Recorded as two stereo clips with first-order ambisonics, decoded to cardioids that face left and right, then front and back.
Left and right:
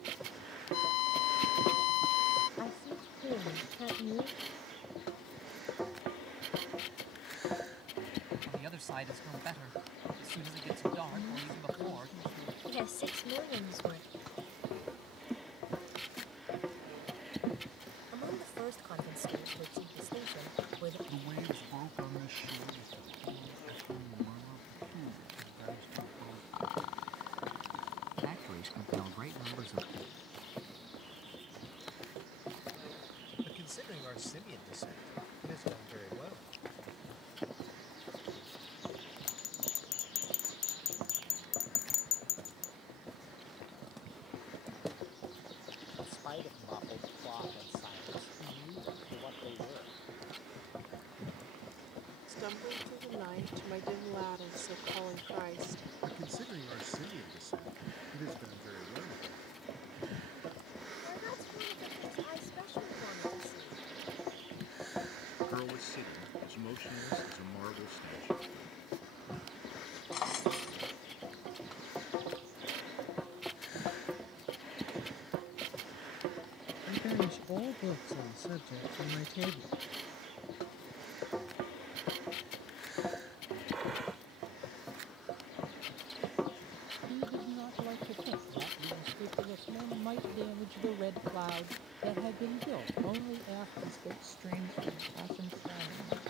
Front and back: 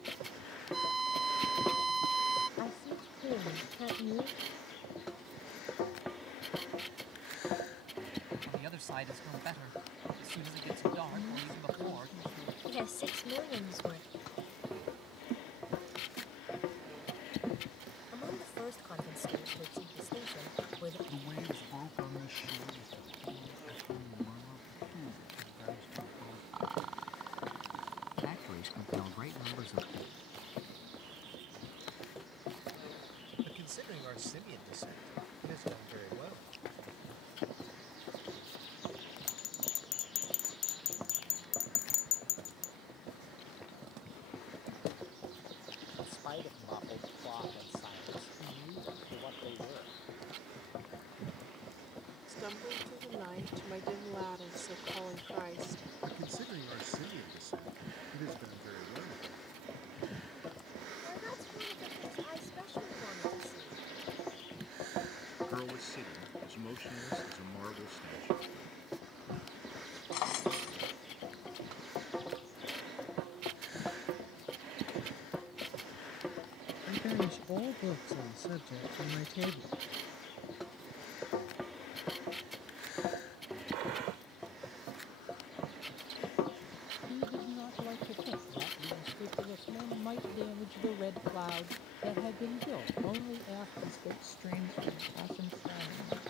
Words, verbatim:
The other side is no better. As soon as it gets dark, or even before, it has six millions worth. Among the first confiscated to achieve distinction were the... The waves broke on this shore with the cool, echoing murmur of food as factories compel great numbers of people. But considering our simian descent, it has done very well. In spite of muffled cloth and silence, he knew for what they were. Stumbling through the night to my dim lattice, so calling Christ. But considering our simian descent, it has done very well. Well, that's one of the things I especially wanted to see. The girl was sitting, as motionless as a marble statue. I banish all books on the subject from my table. He did not like to think that the unscrupulous men might damage the red cloud that had been built only after the smoke streams from Hassan's family.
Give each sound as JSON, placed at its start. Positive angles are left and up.
{"t": 0.7, "sound": "a violin", "azimuth_deg": 105}
{"t": 2.6, "sound": "a woman speaking", "azimuth_deg": 35}
{"t": 8.5, "sound": "a man speaking", "azimuth_deg": -155}
{"t": 11.1, "sound": "a woman speaking", "azimuth_deg": 50}
{"t": 12.7, "sound": "a woman speaking", "azimuth_deg": 55}
{"t": 18.1, "sound": "a woman speaking", "azimuth_deg": -75}
{"t": 21.1, "sound": "a man speaking", "azimuth_deg": -70}
{"t": 26.5, "sound": "a rattle", "azimuth_deg": 115}
{"t": 28.2, "sound": "a man speaking", "azimuth_deg": -35}
{"t": 29.9, "sound": "knocking", "azimuth_deg": 20}
{"t": 33.5, "sound": "a man speaking", "azimuth_deg": 175}
{"t": 39.3, "sound": "a bell", "azimuth_deg": 45}
{"t": 46.0, "sound": "a man speaking", "azimuth_deg": 40}
{"t": 52.3, "sound": "a woman speaking", "azimuth_deg": -105}
{"t": 56.0, "sound": "a man speaking", "azimuth_deg": -155}
{"t": 61.0, "sound": "a woman speaking", "azimuth_deg": 80}
{"t": 65.4, "sound": "a man speaking", "azimuth_deg": 80}
{"t": 70.1, "sound": "a drawer", "azimuth_deg": 35}
{"t": 76.9, "sound": "a woman speaking", "azimuth_deg": 45}
{"t": 83.7, "sound": "a gunshot", "azimuth_deg": -160}
{"t": 87.1, "sound": "a man speaking", "azimuth_deg": -60}
{"t": 93.8, "sound": "a woman speaking", "azimuth_deg": -20}